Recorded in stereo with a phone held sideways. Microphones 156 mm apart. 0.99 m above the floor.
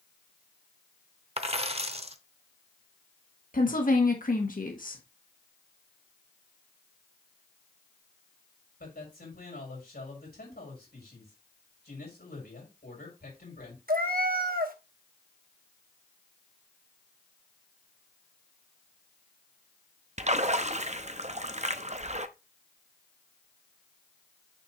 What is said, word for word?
Pennsylvania cream cheese. But that's simply an olive shell of the tenth olive species. Genus Olivia, order Pectenbren.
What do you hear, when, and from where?
1.4 s a dropped coin: 40° right (ahead or behind), 0.8 m
3.5 s a woman speaking: 60° left (ahead or behind), 1.7 m
8.8 s a man speaking: 85° left, 5.5 m
13.9 s a cat meowing: 70° right (ahead or behind), 0.9 m
20.2 s a splash: 45° right (ahead or behind), 0.6 m